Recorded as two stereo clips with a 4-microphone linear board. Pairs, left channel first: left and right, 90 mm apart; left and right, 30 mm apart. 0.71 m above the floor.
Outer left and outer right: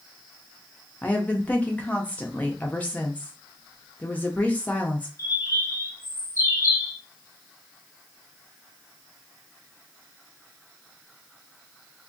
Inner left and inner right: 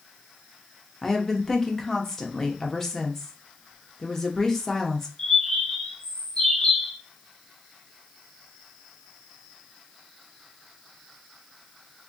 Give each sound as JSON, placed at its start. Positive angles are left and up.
{"t": 1.0, "sound": "a woman speaking", "side_deg": 15, "distance_m": 0.5}
{"t": 5.2, "sound": "a bird", "side_deg": 30, "distance_m": 1.1}